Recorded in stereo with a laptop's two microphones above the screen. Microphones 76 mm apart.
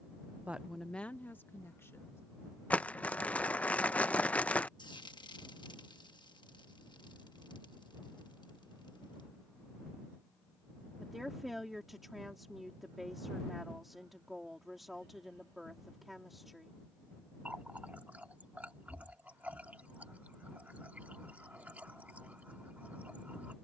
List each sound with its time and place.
0.5 s a woman speaking: 20° right (ahead or behind); by 2.2 s 35° left (ahead or behind)
2.7 s crumpling: 20° left (ahead or behind)
4.8 s frying: 80° left
11.0 s a woman speaking: centre (ahead or behind)
17.4 s a running tap: 20° right (ahead or behind)